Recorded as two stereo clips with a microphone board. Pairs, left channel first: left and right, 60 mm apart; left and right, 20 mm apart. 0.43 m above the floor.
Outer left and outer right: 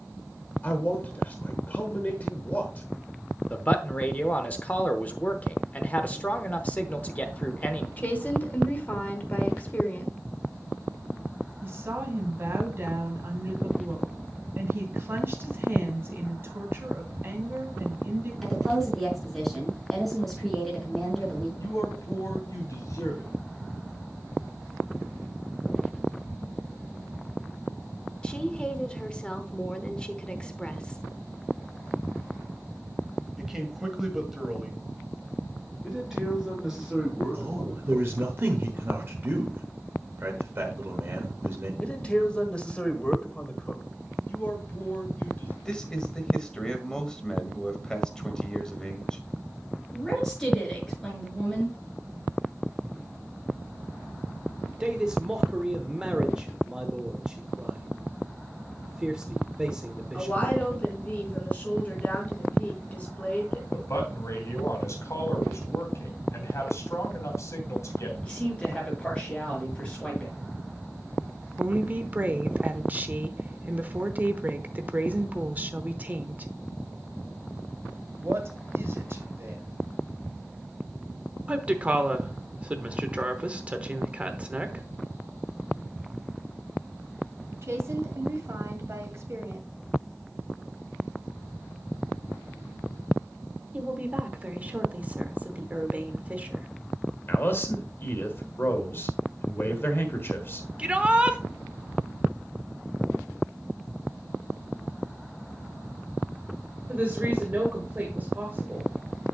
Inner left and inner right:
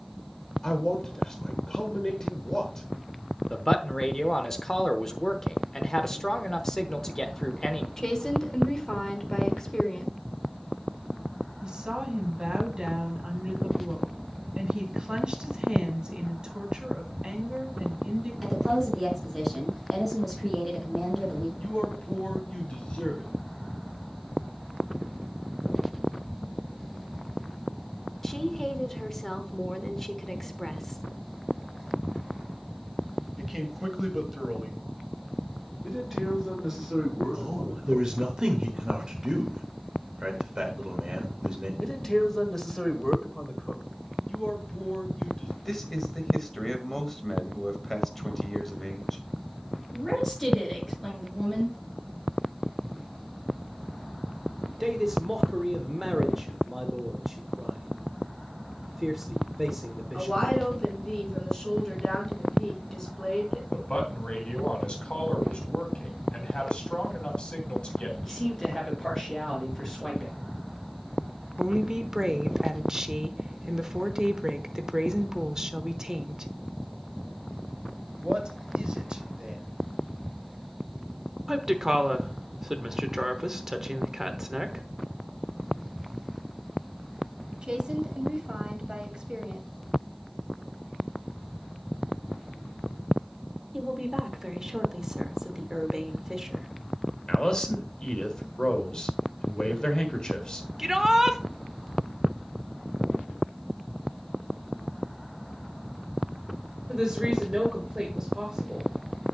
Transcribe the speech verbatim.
I want it as my culminating what? The button radio on his collar was working and had a strong enough signal to get through any... Chastened and refined by experience. He saw him bow down under the blow, and he clenched his hands in a torture of anger and indignation. At the close of the exposition, Edison was created a commander of the Legion. You are poor, you deserve it. She hated herself more than she could express. It came quickly but thoroughly. It entails unnecessary work. Oh, there is nothing he cannot do, cried the fat little man, whose name... It entails unnecessary work upon the cook. You are poor, you do... This is the history of most men who have passed twenty years of age. Roasted it, exclaimed the woman. Day this mockery of marriage, my lord, she cried, fiercely facing the bishop. A wide open V from the shoulder down to the peak displayed it. The button radio on his collar was working and had a strong enough signal to get... He seemed to have a partiality for swiping. Only be brave, added she, and before daybreak the brazen bulls shall be tamed. What is it, then? Pipticala, said Mister Jarvis, touching the cat's neck. Chastened and refined by experience. He will be back very shortly, sir, said the urbane Fisher. Alice and Edith rose and waved their handkerchiefs. Get off! For this reason, no complaint was possible.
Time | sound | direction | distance
0.6 | a man speaking | 30° left (ahead or behind) | 1.1 m
3.5 | a man speaking | 25° left (ahead or behind) | 0.9 m
8.0 | a woman speaking | 30° left (ahead or behind) | 1.6 m
11.6 | a woman speaking | 45° right (ahead or behind) | 3 m
18.4 | a woman speaking | 5° left (ahead or behind) | 5 m
21.6 | a man speaking | 70° left (ahead or behind) | 4 m
28.2 | a woman speaking | 15° left (ahead or behind) | 1.0 m
33.4 | a man speaking | 5° right (ahead or behind) | 1.9 m
35.8 | a man speaking | 10° right (ahead or behind) | 5 m
37.3 | a man speaking | 45° right (ahead or behind) | 1.3 m
41.8 | a man speaking | 20° left (ahead or behind) | 1.6 m
44.3 | a man speaking | 40° left (ahead or behind) | 2 m
45.6 | a man speaking | 15° left (ahead or behind) | 1.6 m
49.9 | a woman speaking | 10° left (ahead or behind) | 5.5 m
54.8 | a man speaking | 15° right (ahead or behind) | 0.8 m
60.1 | a woman speaking | 25° left (ahead or behind) | 4 m
63.7 | a man speaking | 60° left (ahead or behind) | 3 m
68.2 | a man speaking | 20° left (ahead or behind) | 5.5 m
71.6 | a woman speaking | 30° right (ahead or behind) | 0.9 m
78.2 | a man speaking | 50° right (ahead or behind) | 1.8 m
81.5 | a woman speaking | 25° right (ahead or behind) | 1.0 m
87.6 | a woman speaking | 55° right (ahead or behind) | 2.0 m
93.7 | a woman speaking | 30° right (ahead or behind) | 1.2 m
97.3 | a man speaking | 45° left (ahead or behind) | 1.6 m
100.8 | a shout | 25° right (ahead or behind) | 1.0 m
106.9 | a woman speaking | 35° right (ahead or behind) | 2 m